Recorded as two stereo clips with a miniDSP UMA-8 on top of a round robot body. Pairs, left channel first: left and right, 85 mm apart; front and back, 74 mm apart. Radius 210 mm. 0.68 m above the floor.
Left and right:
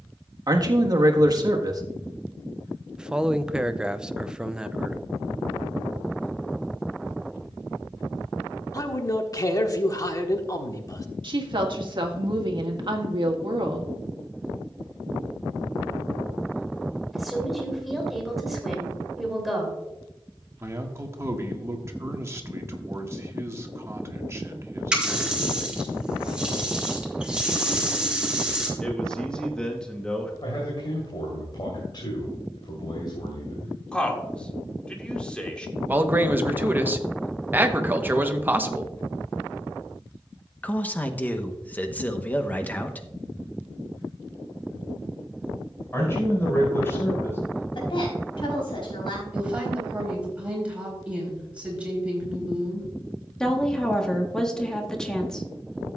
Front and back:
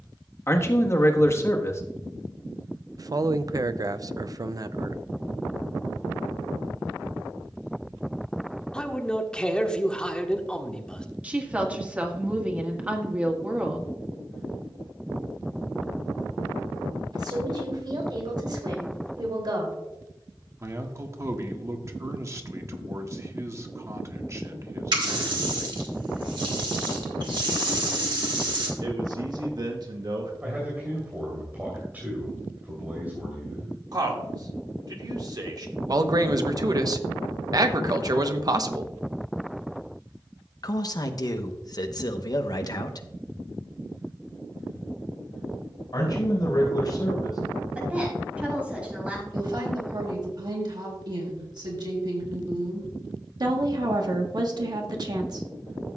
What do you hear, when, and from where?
0.5 s a man speaking: 50° right, 1.5 m
3.0 s a man speaking: 170° right, 0.6 m
8.7 s a man speaking: 70° left, 1.4 m
11.2 s a woman speaking: 110° right, 1.7 m
17.1 s a woman speaking: straight behind, 3 m
20.6 s a man speaking: 140° right, 1.6 m
24.9 s a running tap: 170° right, 1.8 m
28.8 s a man speaking: 170° left, 1.4 m
30.4 s a man speaking: 115° left, 3 m
33.9 s a man speaking: 165° left, 2.0 m
35.9 s a man speaking: 155° right, 1.1 m
40.6 s a man speaking: 20° left, 1.0 m
45.9 s a man speaking: 30° left, 4 m
47.8 s a woman speaking: 105° left, 4.5 m
49.3 s a woman speaking: 165° right, 4 m
53.4 s a woman speaking: 170° left, 1.7 m